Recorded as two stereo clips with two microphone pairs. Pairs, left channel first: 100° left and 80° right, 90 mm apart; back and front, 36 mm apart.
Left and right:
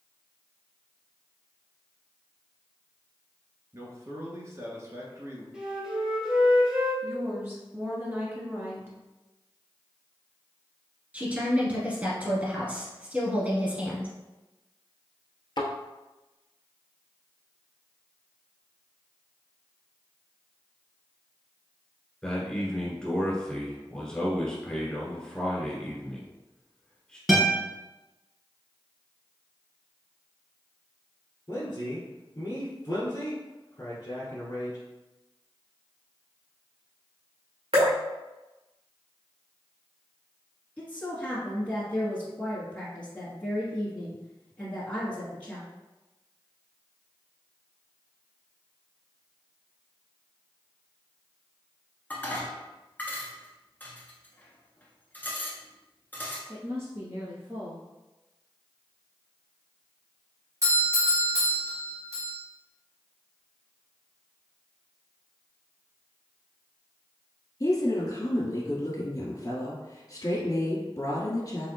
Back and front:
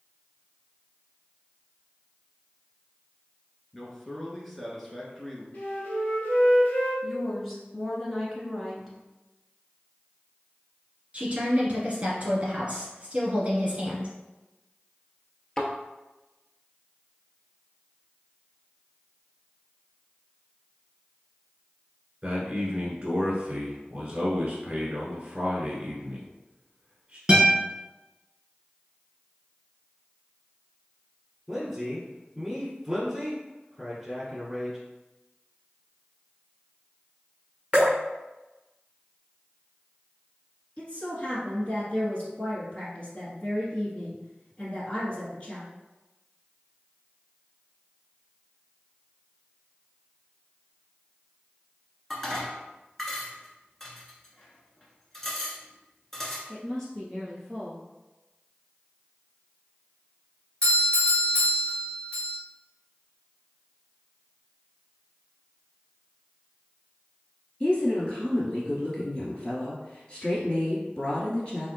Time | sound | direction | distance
3.7 | a man speaking | 95° right | 1.2 m
5.5 | a flute | 160° right | 1.8 m
7.0 | a woman speaking | 85° right | 1.4 m
11.1 | a woman speaking | 15° right | 1.6 m
15.6 | a thud | 110° left | 1.0 m
22.2 | a man speaking | 25° left | 1.2 m
27.3 | a guitar | 5° left | 1.7 m
31.5 | a man speaking | 70° left | 1.8 m
37.7 | dripping | 65° right | 1.9 m
40.8 | a woman speaking | 160° left | 1.6 m
52.1 | dishes clattering | 115° left | 1.0 m
56.5 | a woman speaking | 110° right | 1.3 m
60.6 | a doorbell | 120° right | 1.9 m
67.6 | a woman speaking | 125° left | 1.9 m